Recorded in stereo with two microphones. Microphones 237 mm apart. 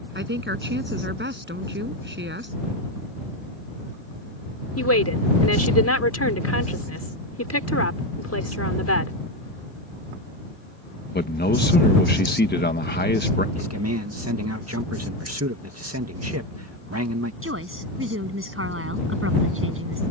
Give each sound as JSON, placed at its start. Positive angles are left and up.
{"t": 0.1, "sound": "a woman speaking", "side_deg": -50}
{"t": 4.8, "sound": "a woman speaking", "side_deg": 90}
{"t": 11.2, "sound": "a man speaking", "side_deg": 40}
{"t": 13.6, "sound": "a man speaking", "side_deg": -80}
{"t": 17.4, "sound": "a woman speaking", "side_deg": -60}